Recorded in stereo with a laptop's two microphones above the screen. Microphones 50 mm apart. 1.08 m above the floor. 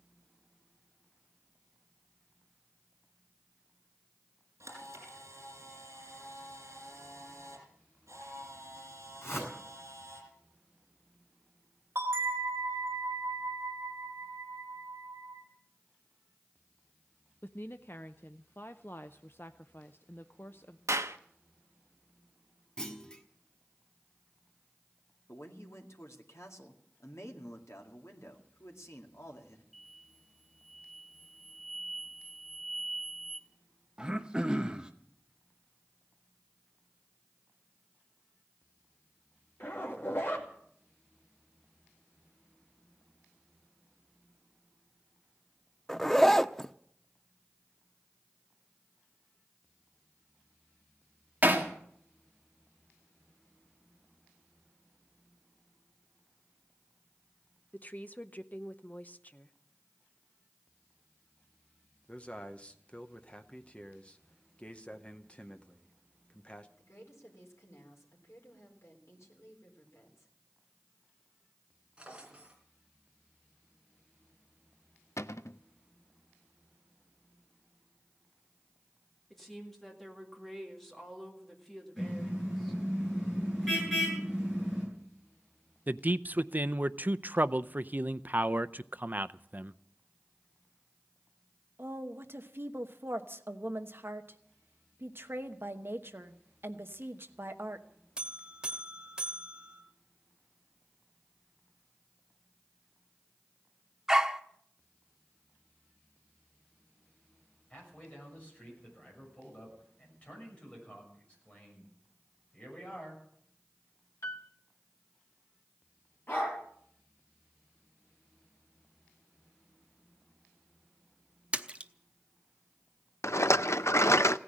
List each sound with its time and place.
4.6 s a camera shutter: 70° right (ahead or behind), 5.5 m
9.2 s a whoosh: 55° left (ahead or behind), 7 m
11.9 s a bell: 55° right (ahead or behind), 3 m
17.4 s a woman speaking: 45° left (ahead or behind), 0.6 m
20.9 s a clap: 80° right, 0.9 m
22.8 s a clunk: 15° left (ahead or behind), 1.3 m
25.3 s a man speaking: 75° left (ahead or behind), 2 m
29.7 s an explosion: centre (ahead or behind), 0.8 m
34.0 s throat clearing: 15° right (ahead or behind), 0.8 m
39.6 s a zipper: 50° left (ahead or behind), 2 m
45.9 s a zipper: 10° left (ahead or behind), 0.6 m
51.4 s hammering: 35° right (ahead or behind), 1.9 m
57.7 s a woman speaking: 35° left (ahead or behind), 0.7 m
62.1 s a man speaking: 25° left (ahead or behind), 1.0 m
66.8 s a woman speaking: 70° left (ahead or behind), 4 m
72.0 s a drawer: 20° right (ahead or behind), 3 m
75.2 s a cupboard door: 75° left (ahead or behind), 0.5 m
79.3 s a woman speaking: 5° left (ahead or behind), 2 m
82.0 s a car horn: 10° left (ahead or behind), 9 m
85.9 s a man speaking: 40° right (ahead or behind), 0.5 m
91.8 s a woman speaking: 50° right (ahead or behind), 1.1 m
98.2 s a buzzer: 15° right (ahead or behind), 1.4 m
104.1 s a dog barking: 10° right (ahead or behind), 0.7 m
107.7 s a man speaking: 30° left (ahead or behind), 6.5 m
114.2 s a piano: 65° left (ahead or behind), 2 m
116.3 s a dog barking: 45° left (ahead or behind), 5.5 m
121.5 s a splash: 20° right (ahead or behind), 0.7 m
123.2 s a rattle: 65° left (ahead or behind), 0.6 m